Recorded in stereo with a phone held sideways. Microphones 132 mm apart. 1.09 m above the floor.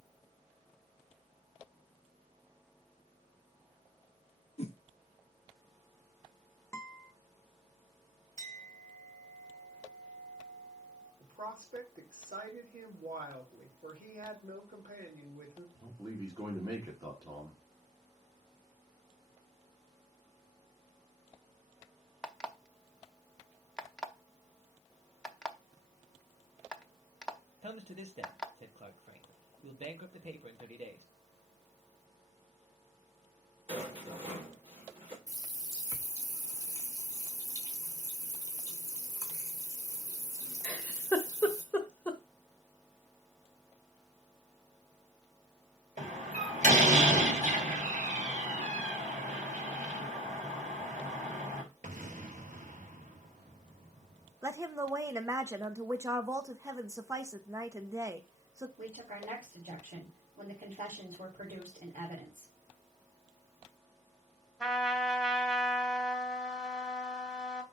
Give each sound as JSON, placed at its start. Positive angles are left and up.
{"t": 4.6, "sound": "a whoosh", "side_deg": 55, "distance_m": 0.7}
{"t": 6.7, "sound": "a guitar", "side_deg": 20, "distance_m": 0.8}
{"t": 8.4, "sound": "a clink", "side_deg": -70, "distance_m": 4.0}
{"t": 11.2, "sound": "a woman speaking", "side_deg": -85, "distance_m": 3.0}
{"t": 15.8, "sound": "a man speaking", "side_deg": -30, "distance_m": 1.9}
{"t": 22.2, "sound": "an alarm clock", "side_deg": 5, "distance_m": 0.8}
{"t": 27.6, "sound": "a man speaking", "side_deg": -55, "distance_m": 1.3}
{"t": 33.7, "sound": "a rattle", "side_deg": -45, "distance_m": 3.5}
{"t": 35.3, "sound": "a running tap", "side_deg": -25, "distance_m": 1.4}
{"t": 40.6, "sound": "a giggle", "side_deg": 10, "distance_m": 1.3}
{"t": 46.0, "sound": "a door slam", "side_deg": -70, "distance_m": 3.5}
{"t": 51.8, "sound": "an explosion", "side_deg": -75, "distance_m": 1.3}
{"t": 54.4, "sound": "a woman speaking", "side_deg": -20, "distance_m": 1.0}
{"t": 58.8, "sound": "a woman speaking", "side_deg": -80, "distance_m": 3.5}
{"t": 64.6, "sound": "a trumpet", "side_deg": -5, "distance_m": 1.8}